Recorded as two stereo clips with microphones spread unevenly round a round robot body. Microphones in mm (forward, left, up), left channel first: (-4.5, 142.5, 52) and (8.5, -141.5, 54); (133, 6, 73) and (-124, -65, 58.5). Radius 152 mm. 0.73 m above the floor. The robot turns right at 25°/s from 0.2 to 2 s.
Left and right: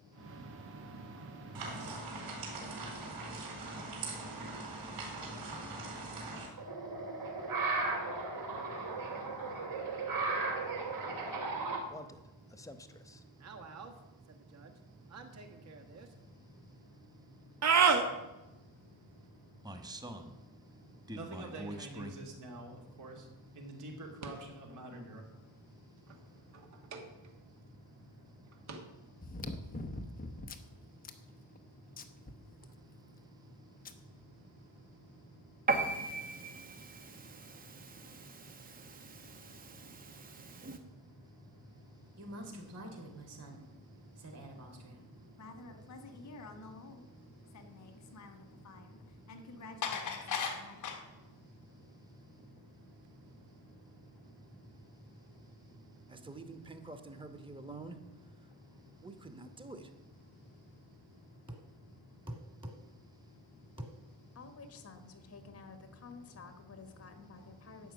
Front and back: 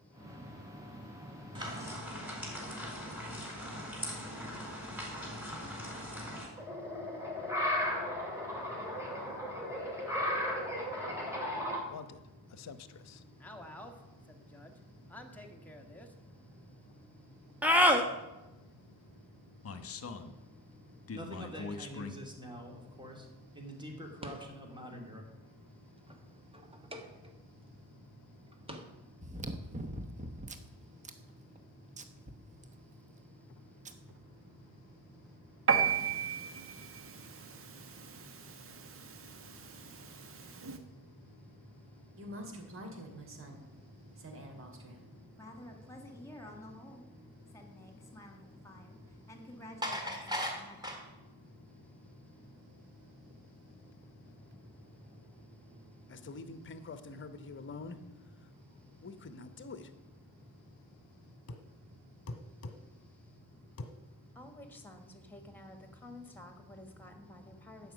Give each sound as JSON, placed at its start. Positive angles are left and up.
{"t": 1.6, "sound": "frying", "azimuth_deg": -90, "distance_m": 4.0}
{"t": 6.6, "sound": "a bird", "azimuth_deg": -85, "distance_m": 3.0}
{"t": 11.9, "sound": "a man speaking", "azimuth_deg": 15, "distance_m": 0.8}
{"t": 13.4, "sound": "a man speaking", "azimuth_deg": -70, "distance_m": 1.6}
{"t": 17.6, "sound": "a scream", "azimuth_deg": -85, "distance_m": 1.1}
{"t": 19.6, "sound": "a man speaking", "azimuth_deg": -10, "distance_m": 1.2}
{"t": 21.1, "sound": "a man speaking", "azimuth_deg": -95, "distance_m": 2.5}
{"t": 24.2, "sound": "a rattle", "azimuth_deg": -100, "distance_m": 1.5}
{"t": 29.2, "sound": "chewing", "azimuth_deg": 145, "distance_m": 0.9}
{"t": 35.7, "sound": "a piano", "azimuth_deg": -145, "distance_m": 1.1}
{"t": 42.2, "sound": "a woman speaking", "azimuth_deg": -125, "distance_m": 2.5}
{"t": 45.4, "sound": "a woman speaking", "azimuth_deg": 95, "distance_m": 1.7}
{"t": 49.8, "sound": "dishes clattering", "azimuth_deg": 120, "distance_m": 1.6}
{"t": 56.1, "sound": "a man speaking", "azimuth_deg": -20, "distance_m": 1.0}
{"t": 61.5, "sound": "a thud", "azimuth_deg": -15, "distance_m": 1.2}
{"t": 64.3, "sound": "a woman speaking", "azimuth_deg": 100, "distance_m": 1.5}